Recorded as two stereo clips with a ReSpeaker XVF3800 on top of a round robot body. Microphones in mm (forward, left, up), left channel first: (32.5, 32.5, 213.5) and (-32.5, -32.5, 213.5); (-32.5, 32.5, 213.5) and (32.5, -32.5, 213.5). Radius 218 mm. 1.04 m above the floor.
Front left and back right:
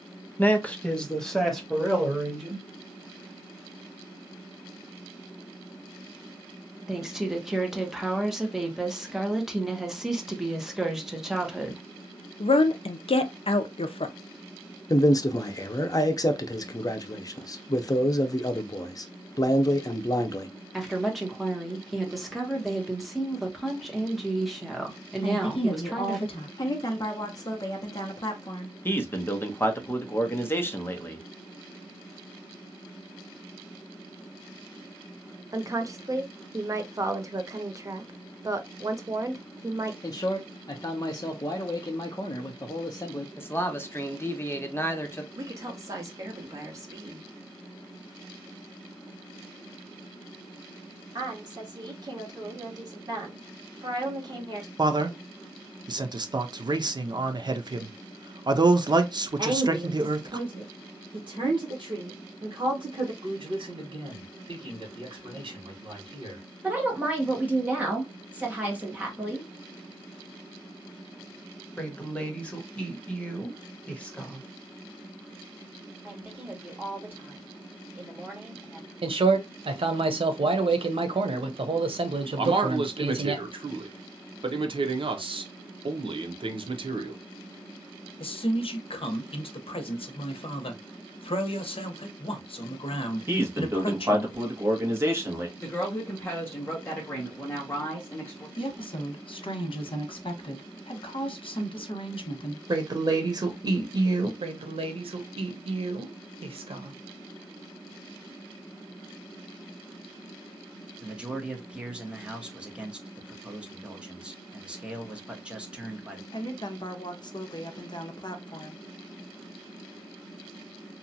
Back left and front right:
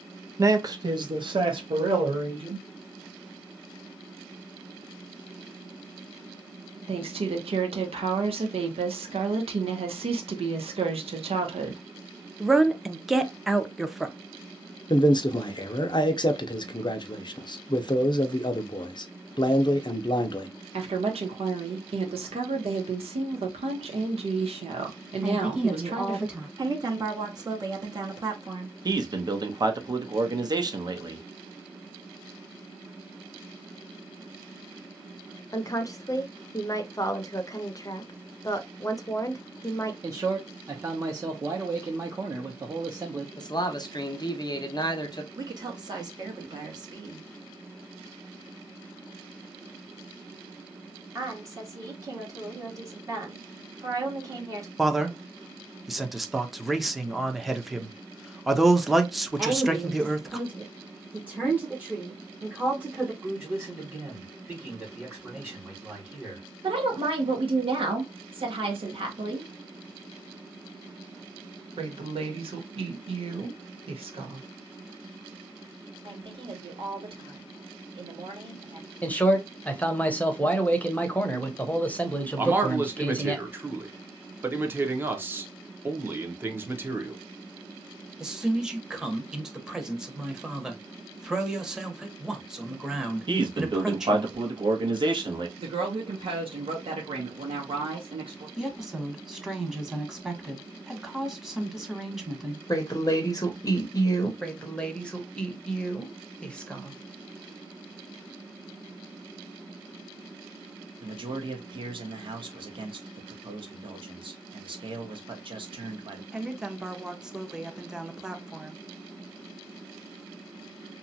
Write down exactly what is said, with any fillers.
Next is the sarsaparilla region. Thanks to the curative powers of Ava, Scarlatina has ceased to be a scourge to childhood. Run and get out your front. Convinced of my error, I accepted his congratulations, with those of the other boys, blandly and blindly. After much inquiry, he had discovered they had been seen with a Punch and Judy show, and I'm now he was trying all to... the time. Henry Dunbar walked slowly up and down the platform. He's been building quite the political organization lately. Unconsciously, he might fall into a cunning trap, but once warned, he might... In short, I found myself wide awake in my corner with the whole assembly. This lava stream deviated neither to... We could tell the size fairly by our speed. And, says he, King O'Toole, you're a decent man, for I only came here to... Father, he sent his thoughts racing on ahead of him. Are those lights which Angry are striking the earth? He turned to the tree and called to Cook. Scrooge listened again, thinking that the explanation might lie here. But I don't mind what we do now, said Hyacinth happily. Afraid the ladies will eat you, he scoffed. I'm thinking of you all the time. In the morning and at... In short, I found myself wide awake in my corner with the whole assemblage of a marvelous imitator, truly, but imitating us only in things material. As soon as you come into the presence of my father, throw yourself at once on the ground. He's been building quite the political organization lately. The girl who composed and wrote that agreement will now rise and explain. The episode, strange as unexpected, had caused some disarrangement and... Afraid the ladies will eat you. Afraid the ladies will eat you, he scoffed. The majority of the peers in the House was against the proposed indulgence, and the scale was but just turned by the... Henry Dunbar walked slowly up and down the platform.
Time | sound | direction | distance
0.4 | a man speaking | 10° right | 0.8 m
6.9 | a woman speaking | 50° right | 0.9 m
12.4 | a woman speaking | 40° left | 0.6 m
14.9 | a man speaking | 95° left | 0.5 m
20.7 | a woman speaking | 45° right | 0.9 m
25.2 | a woman speaking | 30° left | 1.3 m
26.6 | a woman speaking | straight ahead | 0.8 m
28.9 | a man speaking | 15° right | 0.9 m
35.5 | a woman speaking | straight behind | 0.7 m
40.0 | a man speaking | 5° left | 0.8 m
43.4 | a man speaking | 105° left | 1.0 m
45.4 | a woman speaking | 85° right | 1.4 m
51.1 | a woman speaking | 95° right | 1.5 m
54.8 | a man speaking | 135° right | 0.8 m
59.4 | a woman speaking | 120° right | 1.0 m
63.2 | a man speaking | 110° right | 1.6 m
66.6 | a woman speaking | 60° right | 1.0 m
71.8 | a woman speaking | 30° right | 1.1 m
76.0 | a woman speaking | 65° right | 1.8 m
79.0 | a man speaking | 150° right | 0.8 m
82.4 | a man speaking | 115° right | 0.8 m
88.2 | a man speaking | 40° left | 0.9 m
93.3 | a man speaking | 75° right | 1.2 m
95.6 | a woman speaking | 25° right | 0.7 m
98.6 | a woman speaking | 40° left | 1.2 m
102.7 | a woman speaking | 170° right | 0.7 m
104.4 | a woman speaking | 145° right | 0.8 m
111.0 | a man speaking | 60° right | 1.2 m
116.3 | a woman speaking | 35° left | 0.8 m